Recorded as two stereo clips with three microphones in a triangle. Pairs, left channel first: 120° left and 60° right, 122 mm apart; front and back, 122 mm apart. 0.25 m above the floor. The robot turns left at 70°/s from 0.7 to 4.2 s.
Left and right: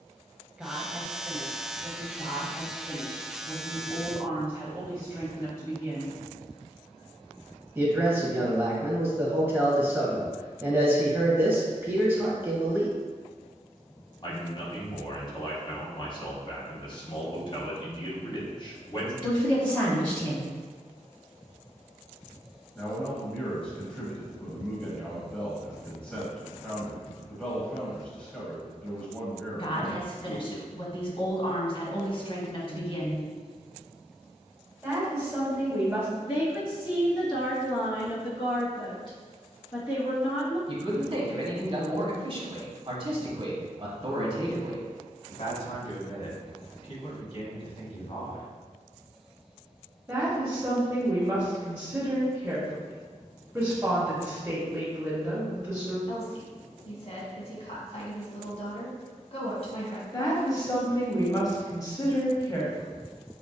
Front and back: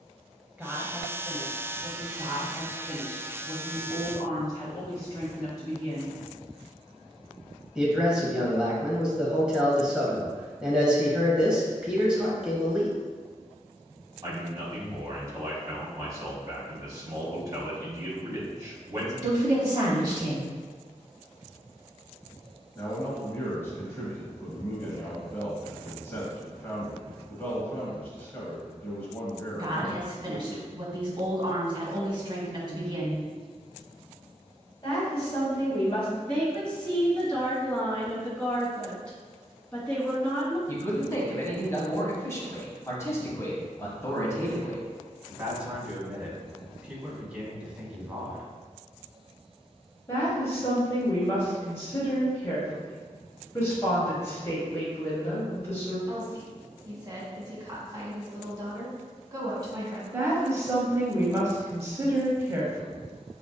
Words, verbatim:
God has finished what the God has finished what the old arms had only strength enough to begin. The address of young Lackman was the Hotel de Soto, and as he heard this, Peter's heart gave a leap. I knew nothing more until I found myself back in the small hotel at Indian Ridge. When... Don't forget the sandwich, Tim. Now, when Elton Murics contributed to Mugen and Alpha Bell and it sent to the founder, the Bell founders discovered there was one rare... God has finished what these old arms had only strength enough to begin. That is something we must... They could see the dark line of the guard boat, but they were not... You couldn't think of anything done more efficiently, artistically, authoritatively. It's about time to admit it. People are beginning to think you are. That is something we must consider carefully, responded stately Glinda with a sort of... Elsie, he said as he caught sight of his little daughter, go up to my dress. That is something we must consider carefully,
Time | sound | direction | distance
0.6 | a woman speaking | 125° right | 1.0 m
2.2 | a woman speaking | 140° left | 1.2 m
7.8 | a man speaking | 105° right | 1.1 m
14.2 | a man speaking | 135° left | 1.2 m
19.2 | a woman speaking | 170° right | 1.1 m
22.8 | a man speaking | 50° left | 1.2 m
29.6 | a woman speaking | 145° left | 1.6 m
34.8 | a woman speaking | 10° left | 1.6 m
36.2 | a woman speaking | 80° left | 2.0 m
40.7 | a man speaking | 55° right | 1.1 m
45.3 | a man speaking | 100° left | 1.5 m
50.1 | a woman speaking | 15° right | 1.4 m
56.1 | a woman speaking | 130° left | 1.7 m
60.1 | a woman speaking | 140° left | 1.1 m